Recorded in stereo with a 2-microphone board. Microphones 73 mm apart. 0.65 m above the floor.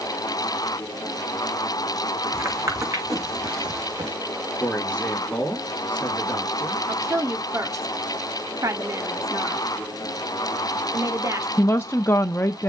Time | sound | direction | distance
2.3 | footsteps | 40° right (ahead or behind) | 2.5 m
4.6 | a man speaking | 25° left (ahead or behind) | 6 m
6.9 | a woman speaking | 45° right (ahead or behind) | 1.2 m
11.6 | a woman speaking | 30° left (ahead or behind) | 0.7 m